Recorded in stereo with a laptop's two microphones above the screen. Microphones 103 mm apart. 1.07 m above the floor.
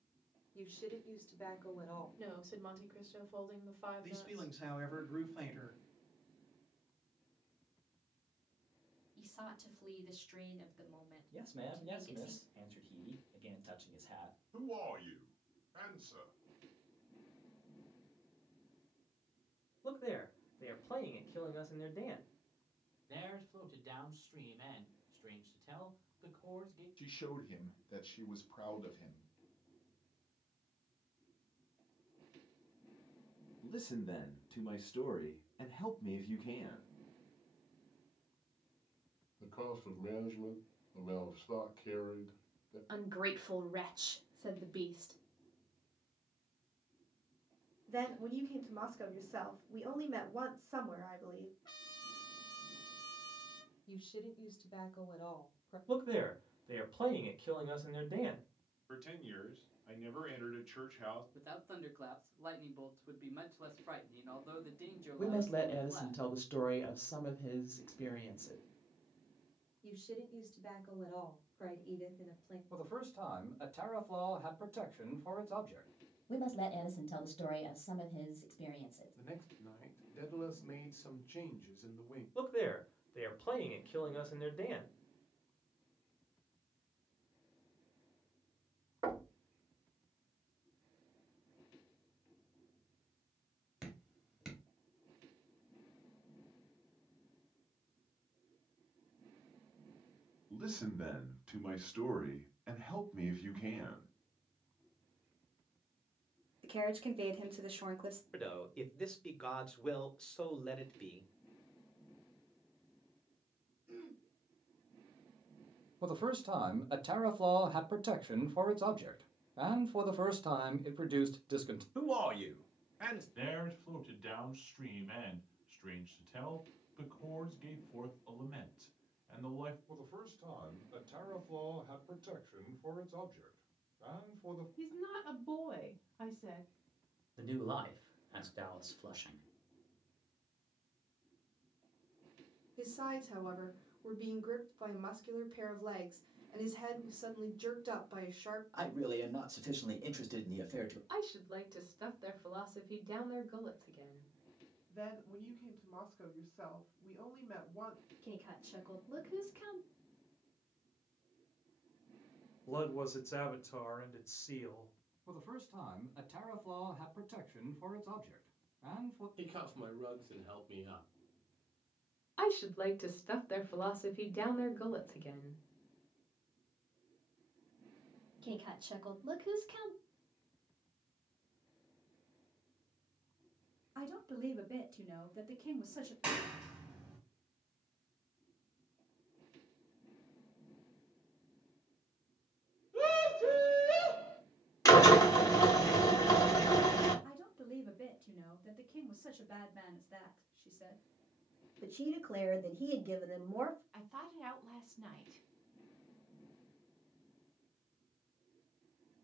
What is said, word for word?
You shouldn't use tobacco at all. No, said Monte Cristo, folding the five These nuts. feelings, however, grew fainter. He sought to flee the strain of the moment. Yes, ma'am, yes, miss, seem... answered he, again touching his hat. Who are you? Answer. Look there, they are playing at killing us in their dam. There it floated downstream, and, strange to tell, the cords gave... She showed him that she was proud of him. Listen, then, to my story, and help me if you can. The cost of management, amount of stock carried... That... Ungrateful wretch, said the beast. Then, when you came to Moscow yourself, we only met once somewhere, I believe. You shouldn't use tobacco at all. Look there, they are playing at killing us in their den. For ten years, I never entered a church house. Without thunderclaps, lightning bolts would be much less frightening, although the danger... We must let Edison left. tell the story of some of his experiences. You shouldn't use tobacco at all, cried Edith in a plain... For the first time, a tariff law had protection for its object. We must let Edison tell the story of some of his experiences. The next night, Daedalus made some changes in the wing. Look there, they are playing at killing us in their den. Listen, then, to my story, and help me if you can. The carriage conveyed him to the shore and cliffs. If this be God's will, so let it be. For the first time, a tariff law had protection for its object. And for the first time, it produced discontent. Who are you? And there it floated downstream, and, strange to tell, the cords gave forth a lament. And the life... For the first time, a tariff law had protection for its object. And for the... He's not a boy, I said. The new life, asked Alice, flushing. His sides, however, were being gripped by a muscular pair of legs, and his head was suddenly jerked up by a sharp... I really am not sufficiently interested in the affair to... I should like to stuff their philosophy down their gullets again. Then, when you came to Moscow yourself, we only met once. Kennicott chuckled. Look who's come. Blood was its avatar and its seal. For the first time, a tariff law had protection for its object. And for... Take off my rugs and help me up. I should like to stuff their philosophy down their gullets again. Kennicott chuckled. Look who's come. I don't believe a bit, you know, that the king was such a... I don't believe a bit, you know, that the king was such a bad man as that, she said. But she declared that he had given them more... I thought it out last night.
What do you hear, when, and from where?
0.6 s a woman speaking: 15° left (ahead or behind), 0.5 m
2.2 s a woman speaking: 15° right (ahead or behind), 1.5 m
4.0 s a man speaking: centre (ahead or behind), 1.5 m
9.2 s a woman speaking: 5° right (ahead or behind), 1.6 m
11.3 s a man speaking: 70° right (ahead or behind), 1.4 m
14.5 s a man speaking: 55° right (ahead or behind), 1.3 m
19.8 s a man speaking: 30° left (ahead or behind), 0.9 m
23.1 s a man speaking: 35° right (ahead or behind), 1.2 m
27.0 s a man speaking: 55° left (ahead or behind), 0.7 m
33.6 s a man speaking: 60° left (ahead or behind), 0.7 m
39.4 s a man speaking: 50° left (ahead or behind), 1.1 m
42.9 s a woman speaking: 40° right (ahead or behind), 1.0 m
47.9 s a woman speaking: 30° right (ahead or behind), 1.3 m
51.6 s a trumpet: 40° left (ahead or behind), 0.6 m
53.9 s a woman speaking: 55° left (ahead or behind), 0.5 m
55.9 s a man speaking: 50° right (ahead or behind), 0.9 m
58.9 s a man speaking: 5° right (ahead or behind), 1.3 m
61.3 s a man speaking: 25° right (ahead or behind), 0.7 m
65.2 s a woman speaking: 20° left (ahead or behind), 0.6 m
69.8 s a woman speaking: 5° left (ahead or behind), 0.7 m
72.7 s a man speaking: 25° right (ahead or behind), 1.2 m
76.3 s a woman speaking: 75° left (ahead or behind), 0.6 m
79.2 s a man speaking: 25° left (ahead or behind), 0.9 m
82.3 s a man speaking: 10° left (ahead or behind), 0.6 m
89.0 s knocking: 45° right (ahead or behind), 1.1 m
93.8 s dripping: 5° right (ahead or behind), 0.7 m
100.5 s a man speaking: 10° right (ahead or behind), 1.2 m
106.6 s a woman speaking: 65° right (ahead or behind), 0.8 m
108.3 s a man speaking: 10° left (ahead or behind), 0.5 m
113.9 s throat clearing: 15° right (ahead or behind), 1.4 m
116.0 s a man speaking: 50° right (ahead or behind), 0.5 m
122.0 s a man speaking: 10° right (ahead or behind), 0.9 m
123.3 s a man speaking: 10° right (ahead or behind), 1.6 m
129.9 s a man speaking: 45° right (ahead or behind), 1.2 m
134.8 s a woman speaking: 5° right (ahead or behind), 1.0 m
137.4 s a man speaking: 45° right (ahead or behind), 0.6 m
142.8 s a woman speaking: 50° right (ahead or behind), 1.1 m
148.7 s a man speaking: 30° right (ahead or behind), 1.0 m
151.1 s a woman speaking: 45° right (ahead or behind), 0.9 m
154.9 s a woman speaking: centre (ahead or behind), 1.1 m
158.2 s a woman speaking: 20° right (ahead or behind), 1.1 m
162.7 s a man speaking: 25° left (ahead or behind), 0.6 m
165.3 s a man speaking: 15° right (ahead or behind), 1.8 m
169.4 s a man speaking: 60° right (ahead or behind), 0.9 m
172.4 s a woman speaking: 20° left (ahead or behind), 0.6 m
178.4 s a woman speaking: 50° right (ahead or behind), 1.0 m
183.9 s a woman speaking: 30° right (ahead or behind), 1.4 m
186.2 s a clap: 10° right (ahead or behind), 1.6 m
192.9 s a scream: 10° left (ahead or behind), 1.3 m
194.8 s a drill: 35° left (ahead or behind), 1.1 m
197.2 s a woman speaking: 15° right (ahead or behind), 1.2 m
201.8 s a woman speaking: 20° right (ahead or behind), 0.9 m
203.9 s a woman speaking: 5° right (ahead or behind), 0.7 m